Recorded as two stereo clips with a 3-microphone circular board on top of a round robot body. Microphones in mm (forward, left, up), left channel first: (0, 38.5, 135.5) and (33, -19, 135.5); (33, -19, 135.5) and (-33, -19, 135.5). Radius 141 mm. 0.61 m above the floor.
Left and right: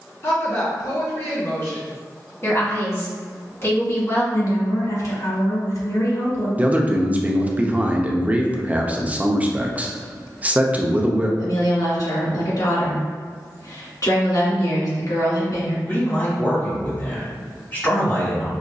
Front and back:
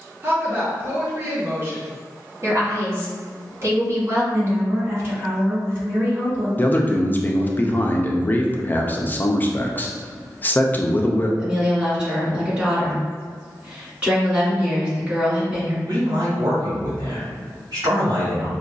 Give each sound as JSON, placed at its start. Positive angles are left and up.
{"t": 0.2, "sound": "a woman speaking", "azimuth_deg": 140, "distance_m": 1.3}
{"t": 2.4, "sound": "a woman speaking", "azimuth_deg": 150, "distance_m": 1.6}
{"t": 4.3, "sound": "a woman speaking", "azimuth_deg": 135, "distance_m": 1.7}
{"t": 6.6, "sound": "a man speaking", "azimuth_deg": -20, "distance_m": 0.7}
{"t": 11.4, "sound": "a woman speaking", "azimuth_deg": 110, "distance_m": 2.0}
{"t": 15.9, "sound": "a man speaking", "azimuth_deg": 180, "distance_m": 1.8}